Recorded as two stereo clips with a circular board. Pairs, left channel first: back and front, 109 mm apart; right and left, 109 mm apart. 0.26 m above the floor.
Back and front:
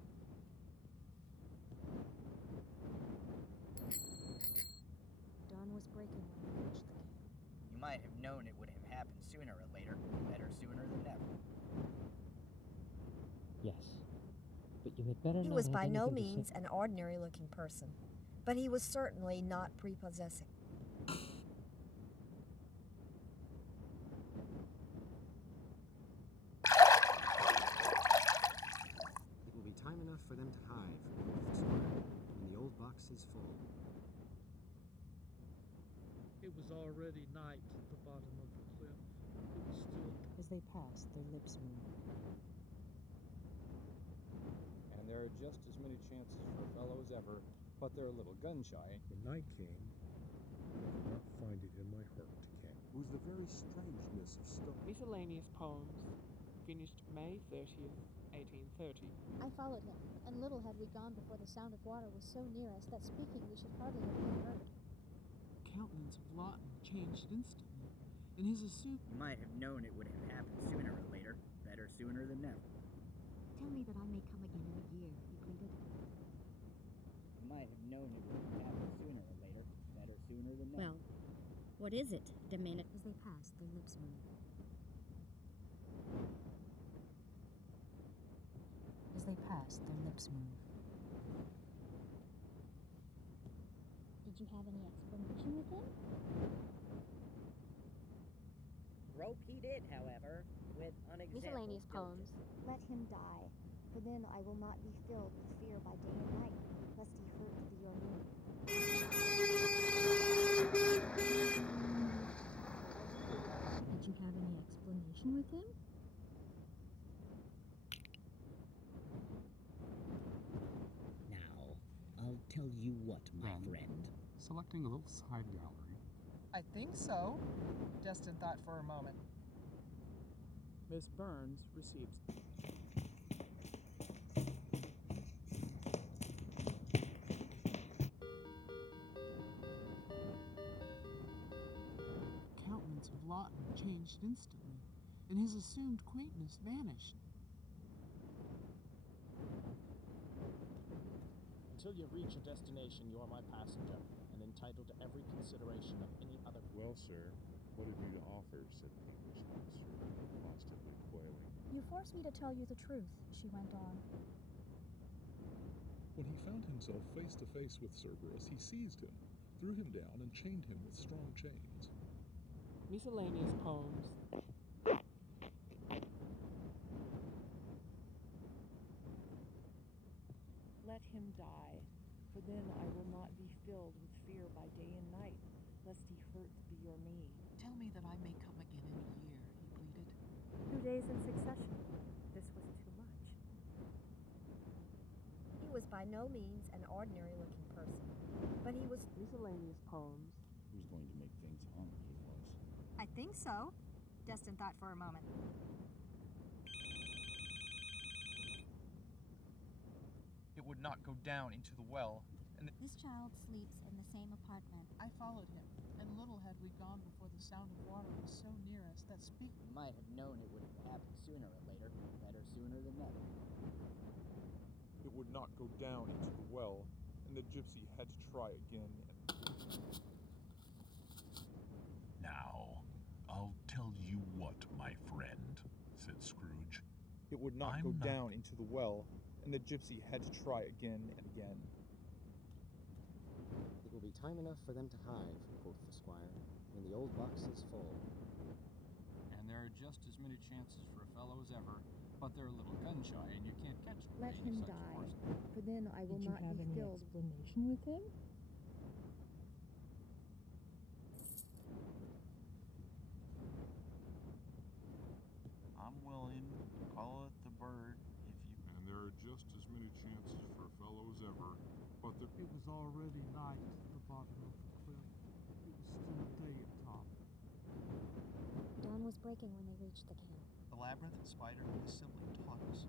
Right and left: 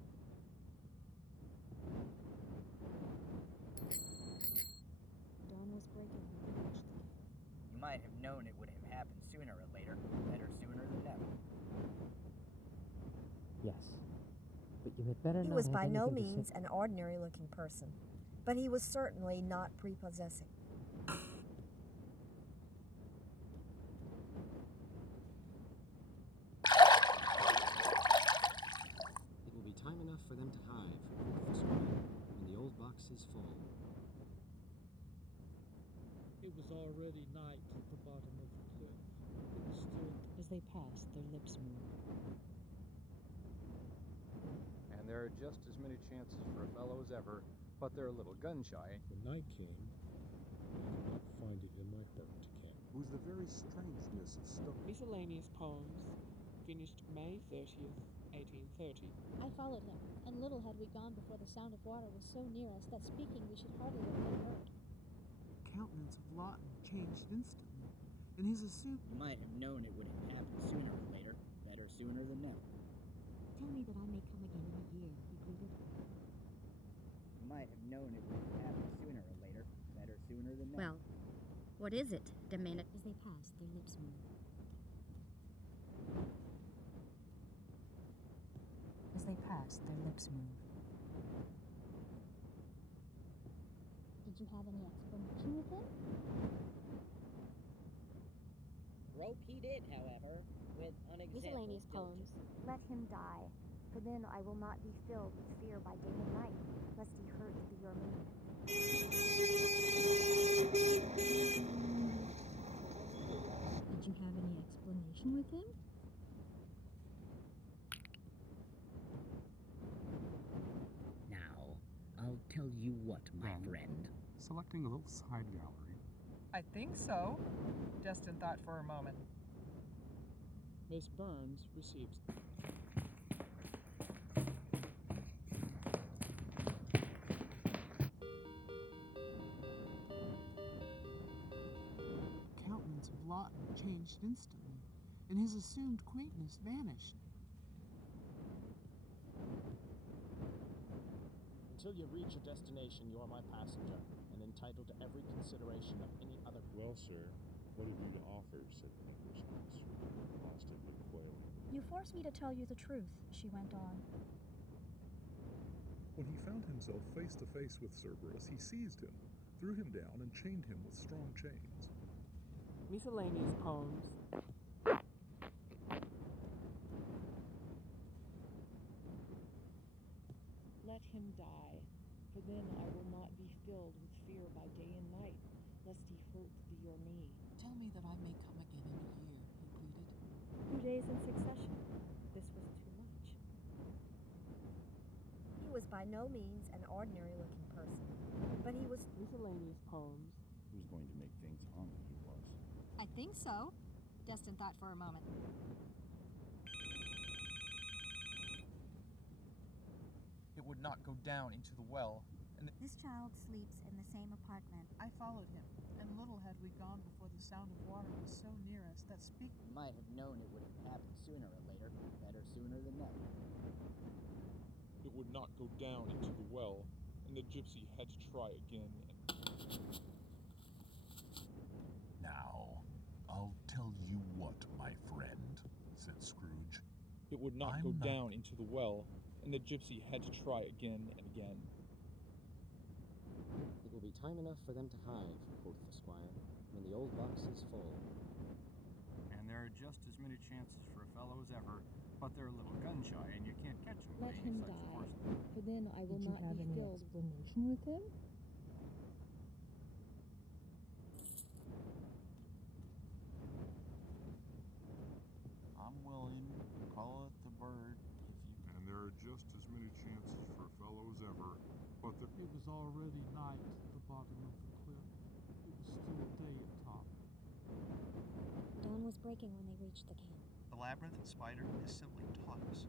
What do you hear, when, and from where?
3.8 s a bicycle bell: 135° right; by 4.8 s 130° right
5.4 s a woman speaking: 95° right
7.7 s a man speaking: 85° left
13.6 s a man speaking: 155° right
15.4 s a woman speaking: 85° left
21.1 s a snare drum: 160° left
26.6 s a splash: 130° right
29.5 s a man speaking: 120° right
36.4 s a man speaking: 80° left
40.4 s a woman speaking: 120° left
44.9 s a man speaking: 170° left
49.1 s a man speaking: 120° right
52.9 s a man speaking: 140° left
54.8 s a woman speaking: 75° left
59.4 s a woman speaking: 60° right
65.7 s a woman speaking: 150° right
69.1 s a man speaking: 110° left
73.6 s a woman speaking: 100° left
77.4 s a man speaking: 155° right
80.8 s a woman speaking: 10° left
82.9 s a woman speaking: 120° right
89.1 s a woman speaking: 40° right
94.2 s a woman speaking: 35° right
99.1 s a man speaking: 110° left
101.3 s a woman speaking: 95° left
102.6 s a woman speaking: 165° left
108.7 s a car horn: 100° left
113.9 s a woman speaking: 50° right
117.9 s crushing: 165° right
121.3 s a man speaking: 165° left
123.4 s a man speaking: 40° left
126.5 s a woman speaking: 25° left
130.9 s a woman speaking: 110° left
132.3 s running footsteps: 165° left; by 138.1 s 170° left
138.2 s a ringtone: 130° left
142.6 s a woman speaking: 45° left
151.7 s a man speaking: 135° right
156.7 s a man speaking: 130° left
161.7 s a woman speaking: 170° left
166.2 s a man speaking: 155° left
172.9 s a woman speaking: 15° right
174.3 s a zipper: 165° left
180.8 s a woman speaking: 105° right
187.6 s a woman speaking: 100° left
190.7 s a woman speaking: 110° left
195.6 s a woman speaking: 50° left
199.2 s a woman speaking: 120° right
200.7 s a man speaking: 165° right
203.0 s a woman speaking: 115° right
206.7 s a phone ringing: 170° right
210.6 s a man speaking: 80° right
212.8 s a woman speaking: 150° left
215.0 s a woman speaking: 145° left
219.6 s a man speaking: 135° right
225.0 s a man speaking: 115° left
229.3 s chopping: 130° right
232.2 s a man speaking: 100° left
237.3 s a man speaking: 120° left
243.8 s a man speaking: 130° left
249.3 s a man speaking: 150° right
254.2 s a woman speaking: 65° right
256.1 s a woman speaking: 140° left
261.1 s keys jangling: 60° left
265.8 s a man speaking: 100° left
268.7 s a man speaking: 140° left
272.4 s a man speaking: 130° left
278.8 s a woman speaking: 55° left
280.7 s a man speaking: 175° right